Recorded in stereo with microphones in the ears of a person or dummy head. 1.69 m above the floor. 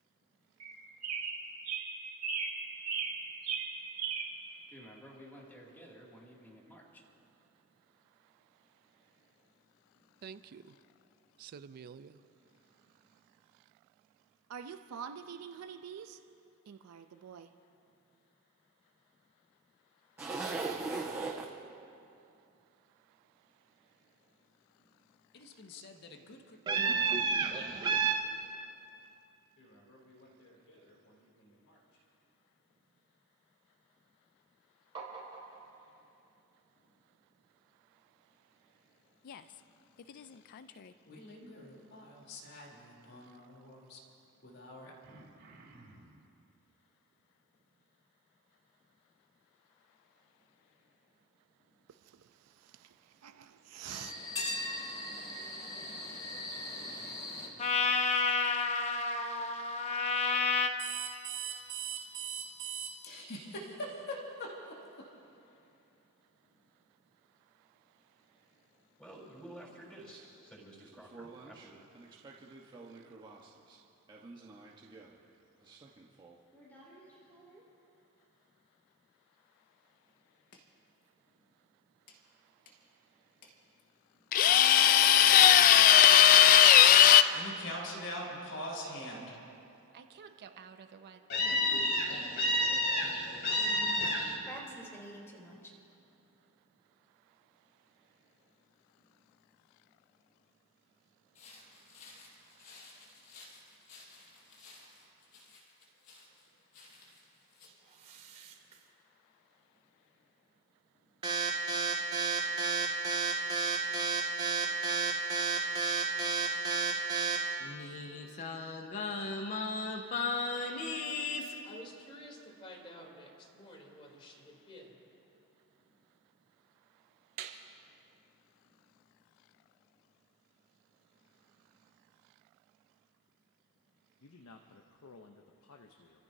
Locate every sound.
0.6 s a bird: 85° right, 2.5 m
4.7 s a man speaking: 10° left (ahead or behind), 2.5 m
10.2 s a woman speaking: 50° right (ahead or behind), 0.6 m
14.5 s a woman speaking: 85° right, 0.6 m
20.2 s a zipper: 5° right (ahead or behind), 0.7 m
25.3 s a man speaking: 55° left (ahead or behind), 1.5 m
26.7 s a scream: 25° right (ahead or behind), 1.3 m
29.6 s a man speaking: 65° left (ahead or behind), 3.5 m
35.0 s tapping: 30° right (ahead or behind), 3.5 m
39.2 s a woman speaking: 50° left (ahead or behind), 0.5 m
41.0 s a woman speaking: 65° left (ahead or behind), 3.5 m
45.0 s throat clearing: 55° right (ahead or behind), 7 m
51.9 s a hiss: 80° right, 0.6 m
53.9 s a bell: 30° left (ahead or behind), 2.5 m
57.6 s a trumpet: 35° left (ahead or behind), 0.9 m
60.8 s an alarm clock: 45° right (ahead or behind), 1.9 m
63.0 s a giggle: 55° left (ahead or behind), 2.0 m
69.0 s a man speaking: 5° left (ahead or behind), 4.5 m
70.8 s a man speaking: 25° right (ahead or behind), 1.2 m
76.5 s a woman speaking: 10° left (ahead or behind), 4 m
80.5 s chopping: 50° left (ahead or behind), 1.4 m
84.3 s a drill: 45° left (ahead or behind), 0.5 m
87.3 s a man speaking: 75° left (ahead or behind), 4.5 m
89.9 s a woman speaking: 55° right (ahead or behind), 1.1 m
91.3 s a scream: 60° left (ahead or behind), 5.5 m
94.5 s a woman speaking: 15° left (ahead or behind), 3.5 m
101.3 s footsteps: 40° left (ahead or behind), 3.5 m; by 107.7 s 60° left (ahead or behind), 3.5 m
107.8 s a whoosh: 40° right (ahead or behind), 3 m
111.2 s an alarm: 25° right (ahead or behind), 2 m
117.6 s singing: 40° left (ahead or behind), 1.1 m
121.6 s a woman speaking: 30° left (ahead or behind), 3.5 m
127.4 s a clap: 40° right (ahead or behind), 0.9 m
134.2 s a man speaking: 80° left, 0.8 m